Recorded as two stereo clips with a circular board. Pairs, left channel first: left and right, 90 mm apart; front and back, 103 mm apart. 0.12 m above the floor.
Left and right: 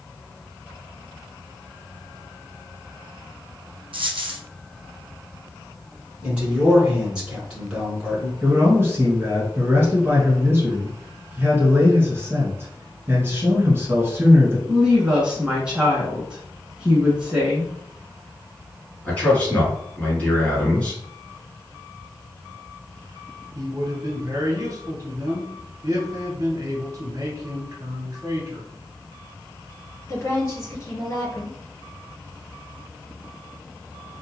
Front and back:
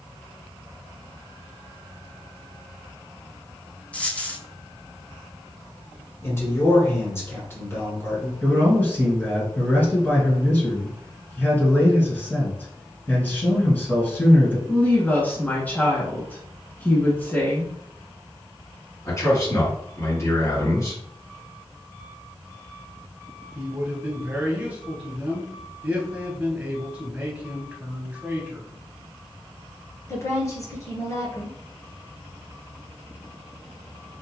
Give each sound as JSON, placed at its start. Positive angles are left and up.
{"t": 3.9, "sound": "a dropped coin", "azimuth_deg": -75, "distance_m": 0.7}
{"t": 6.2, "sound": "a man speaking", "azimuth_deg": -25, "distance_m": 1.7}
{"t": 8.4, "sound": "a man speaking", "azimuth_deg": -60, "distance_m": 1.7}
{"t": 14.7, "sound": "a woman speaking", "azimuth_deg": -35, "distance_m": 1.1}
{"t": 19.1, "sound": "a man speaking", "azimuth_deg": 25, "distance_m": 1.9}
{"t": 23.6, "sound": "a man speaking", "azimuth_deg": -110, "distance_m": 1.5}
{"t": 30.1, "sound": "a woman speaking", "azimuth_deg": 40, "distance_m": 1.9}